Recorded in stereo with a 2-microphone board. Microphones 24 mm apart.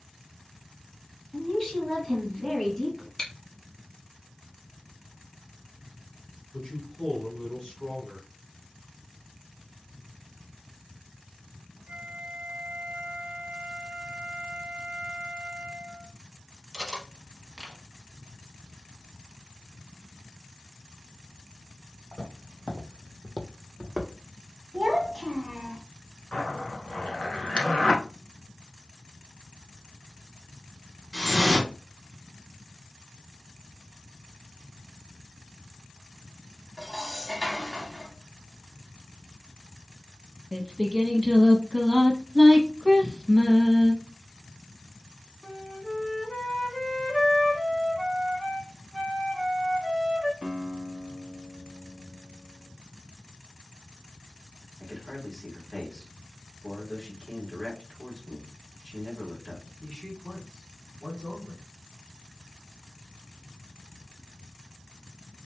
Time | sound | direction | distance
1.3 | a woman speaking | 20° left (ahead or behind) | 1.4 m
3.2 | chewing | 35° left (ahead or behind) | 1.3 m
6.5 | a man speaking | 40° left (ahead or behind) | 1.9 m
11.9 | a flute | 80° right | 0.8 m
16.7 | cutlery clinking | 15° right (ahead or behind) | 0.7 m
22.1 | footsteps | 75° left (ahead or behind) | 1.5 m
24.7 | a child speaking | 20° right (ahead or behind) | 0.9 m
26.3 | a zipper | 45° left (ahead or behind) | 0.8 m
31.1 | dripping | 25° left (ahead or behind) | 1.0 m
36.8 | dishes clattering | 15° right (ahead or behind) | 0.8 m
40.5 | singing | 15° right (ahead or behind) | 0.6 m
45.4 | a flute | 25° left (ahead or behind) | 0.8 m
50.4 | a guitar | 15° right (ahead or behind) | 1.6 m
54.8 | a man speaking | 25° left (ahead or behind) | 1.6 m
59.8 | a man speaking | 15° left (ahead or behind) | 1.1 m